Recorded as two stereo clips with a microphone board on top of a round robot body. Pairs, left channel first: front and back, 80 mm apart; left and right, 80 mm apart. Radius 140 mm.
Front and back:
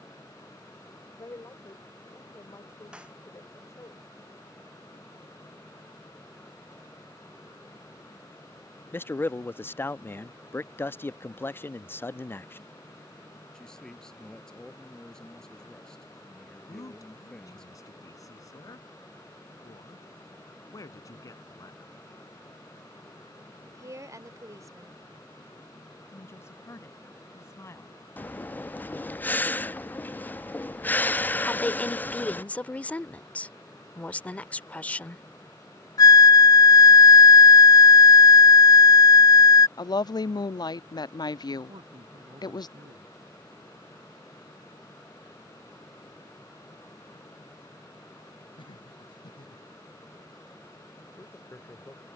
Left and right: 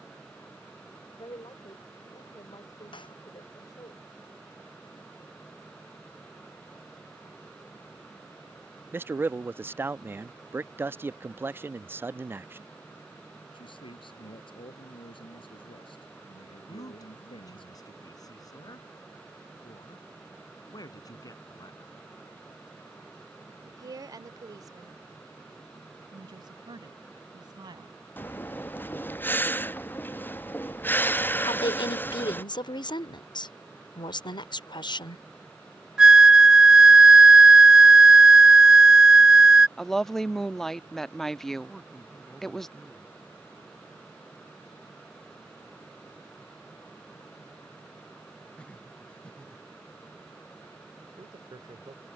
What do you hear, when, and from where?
1.2 s a woman speaking: 55° left
2.9 s a snare drum: 105° left
8.9 s a man speaking: 45° right
13.5 s a man speaking: 85° left
16.7 s a man speaking: 50° left
23.7 s a woman speaking: 130° right
26.1 s a woman speaking: 55° right
28.2 s breathing: 50° left
31.4 s a woman speaking: 75° left
36.0 s a flute: 10° right
39.8 s a woman speaking: 5° left
41.7 s a man speaking: straight behind
48.6 s laughter: 15° left
51.2 s a man speaking: 60° right